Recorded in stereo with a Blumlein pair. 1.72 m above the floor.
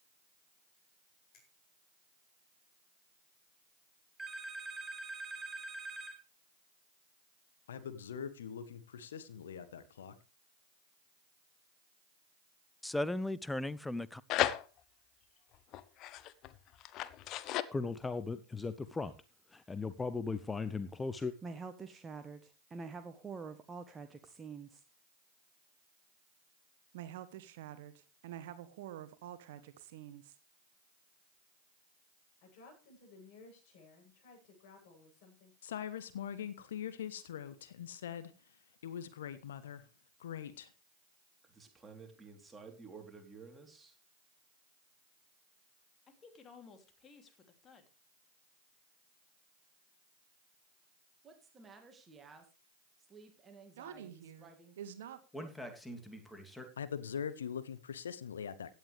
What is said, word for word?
I have observed you looking persistently at that clock. Suddenly turning from the... Colonel Talbot is at the front, and you'll probably find him closer. My health is shattered, and I have a horror of all tragic scenes. My health is shattered, and I have a horror of all tragic scenes. I dropped into the nearest chair and tried to grapple with something. Cyrus Morgan cleared his throat and said, "It was great, Mother. Great." Could this planet be inside the orbit of Uranus? I think it almost pays for the thud. What's the matter, she asked. Sleep and anxiety here is not... One fact seems to be pretty certain. I have observed you looking persistently at that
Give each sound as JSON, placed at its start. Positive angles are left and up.
{"t": 1.3, "sound": "a finger snap", "azimuth_deg": 35, "distance_m": 6.0}
{"t": 4.2, "sound": "a phone ringing", "azimuth_deg": -10, "distance_m": 3.0}
{"t": 7.7, "sound": "a man speaking", "azimuth_deg": 65, "distance_m": 1.6}
{"t": 12.8, "sound": "a man speaking", "azimuth_deg": 5, "distance_m": 0.6}
{"t": 14.3, "sound": "tearing paper", "azimuth_deg": 35, "distance_m": 0.8}
{"t": 17.7, "sound": "a man speaking", "azimuth_deg": 10, "distance_m": 0.7}
{"t": 21.4, "sound": "a woman speaking", "azimuth_deg": -15, "distance_m": 1.1}
{"t": 26.9, "sound": "a woman speaking", "azimuth_deg": -55, "distance_m": 1.1}
{"t": 32.4, "sound": "a woman speaking", "azimuth_deg": 45, "distance_m": 9.0}
{"t": 35.6, "sound": "a woman speaking", "azimuth_deg": 60, "distance_m": 1.2}
{"t": 41.4, "sound": "a man speaking", "azimuth_deg": -10, "distance_m": 3.5}
{"t": 46.1, "sound": "a woman speaking", "azimuth_deg": 25, "distance_m": 3.0}
{"t": 51.2, "sound": "a woman speaking", "azimuth_deg": -20, "distance_m": 2.5}
{"t": 53.8, "sound": "a woman speaking", "azimuth_deg": -60, "distance_m": 1.7}
{"t": 55.3, "sound": "a man speaking", "azimuth_deg": 5, "distance_m": 3.0}
{"t": 56.8, "sound": "a man speaking", "azimuth_deg": 65, "distance_m": 1.1}